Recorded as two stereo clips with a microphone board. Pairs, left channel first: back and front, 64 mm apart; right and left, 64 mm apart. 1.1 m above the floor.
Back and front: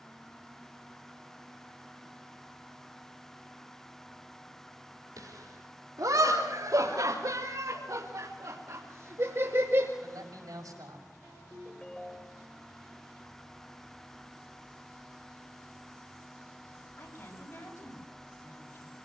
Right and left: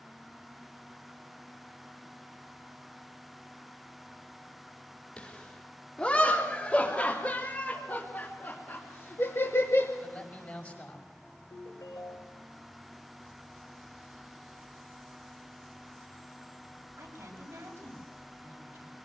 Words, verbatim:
Let me now stop. I can't imagine.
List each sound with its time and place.
5.2 s laughter: 15° right, 4 m; by 9.9 s 50° right, 2.0 m
10.0 s a man speaking: 25° right, 5.5 m
11.5 s a ringtone: 100° right, 3 m
17.0 s a woman speaking: 140° left, 7 m